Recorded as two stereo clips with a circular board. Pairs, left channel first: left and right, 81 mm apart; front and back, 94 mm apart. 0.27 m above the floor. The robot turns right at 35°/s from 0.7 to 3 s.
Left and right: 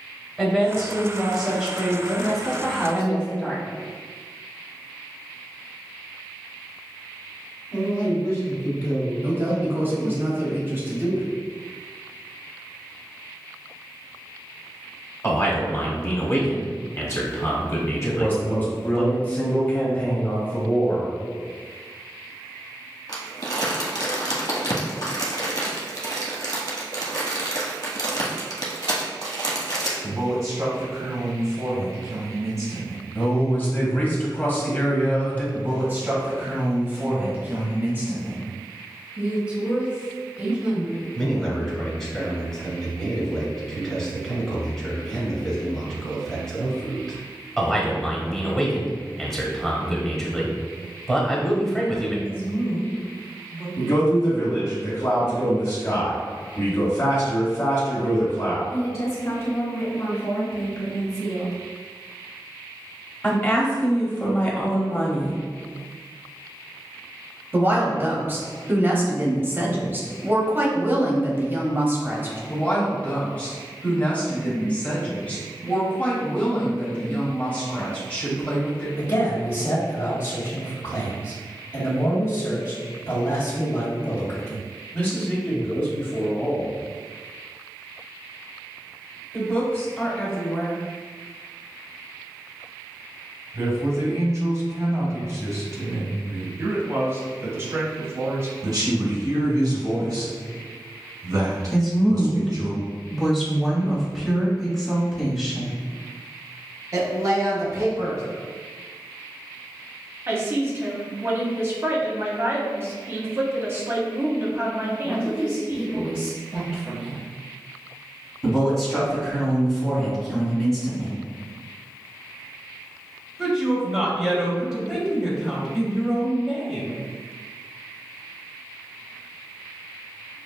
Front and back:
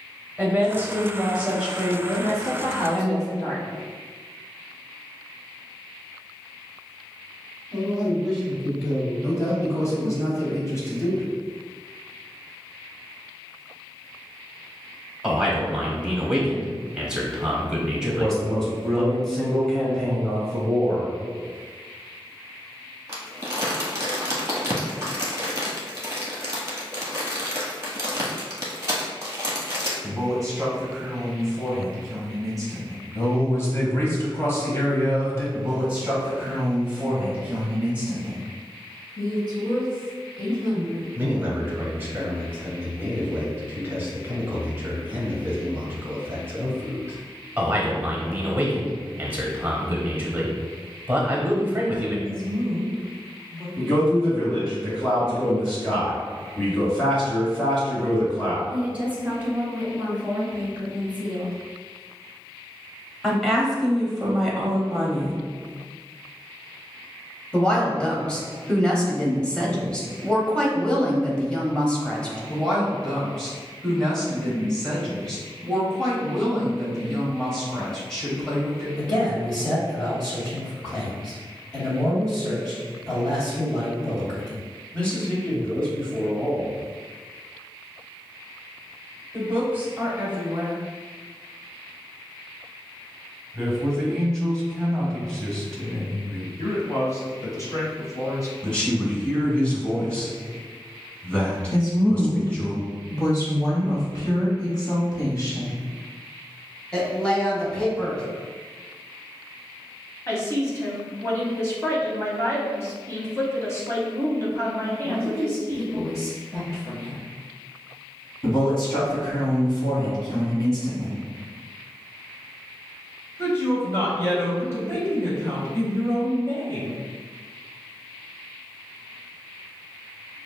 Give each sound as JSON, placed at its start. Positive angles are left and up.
{"t": 0.4, "sound": "a woman speaking", "azimuth_deg": -175, "distance_m": 1.2}
{"t": 2.1, "sound": "a woman speaking", "azimuth_deg": -10, "distance_m": 1.6}
{"t": 7.7, "sound": "a man speaking", "azimuth_deg": 100, "distance_m": 1.8}
{"t": 9.2, "sound": "a man speaking", "azimuth_deg": -40, "distance_m": 1.9}
{"t": 15.2, "sound": "a man speaking", "azimuth_deg": 100, "distance_m": 1.2}
{"t": 18.0, "sound": "a man speaking", "azimuth_deg": 75, "distance_m": 1.1}
{"t": 23.1, "sound": "crumpling", "azimuth_deg": 120, "distance_m": 1.4}
{"t": 30.0, "sound": "a man speaking", "azimuth_deg": -95, "distance_m": 1.4}
{"t": 33.1, "sound": "a man speaking", "azimuth_deg": 40, "distance_m": 1.2}
{"t": 35.5, "sound": "a man speaking", "azimuth_deg": -120, "distance_m": 1.2}
{"t": 39.2, "sound": "a woman speaking", "azimuth_deg": -15, "distance_m": 2.0}
{"t": 41.1, "sound": "a man speaking", "azimuth_deg": 160, "distance_m": 1.4}
{"t": 47.6, "sound": "a man speaking", "azimuth_deg": 165, "distance_m": 1.0}
{"t": 52.2, "sound": "a woman speaking", "azimuth_deg": 75, "distance_m": 1.6}
{"t": 53.8, "sound": "a man speaking", "azimuth_deg": 60, "distance_m": 1.9}
{"t": 58.7, "sound": "a woman speaking", "azimuth_deg": 110, "distance_m": 1.4}
{"t": 63.2, "sound": "a woman speaking", "azimuth_deg": 90, "distance_m": 1.0}
{"t": 67.5, "sound": "a woman speaking", "azimuth_deg": -70, "distance_m": 1.0}
{"t": 72.5, "sound": "a woman speaking", "azimuth_deg": 70, "distance_m": 1.2}
{"t": 79.0, "sound": "a man speaking", "azimuth_deg": 75, "distance_m": 1.9}
{"t": 84.9, "sound": "a man speaking", "azimuth_deg": 65, "distance_m": 1.7}
{"t": 89.3, "sound": "a woman speaking", "azimuth_deg": 125, "distance_m": 1.0}
{"t": 93.5, "sound": "a man speaking", "azimuth_deg": -85, "distance_m": 1.8}
{"t": 96.6, "sound": "a man speaking", "azimuth_deg": -40, "distance_m": 1.6}
{"t": 98.6, "sound": "a man speaking", "azimuth_deg": -75, "distance_m": 1.8}
{"t": 101.7, "sound": "a woman speaking", "azimuth_deg": 5, "distance_m": 1.4}
{"t": 106.9, "sound": "a woman speaking", "azimuth_deg": -75, "distance_m": 1.4}
{"t": 110.3, "sound": "a woman speaking", "azimuth_deg": -45, "distance_m": 1.3}
{"t": 115.0, "sound": "a man speaking", "azimuth_deg": -20, "distance_m": 1.1}
{"t": 118.4, "sound": "a man speaking", "azimuth_deg": 0, "distance_m": 1.5}
{"t": 123.4, "sound": "a woman speaking", "azimuth_deg": -5, "distance_m": 1.5}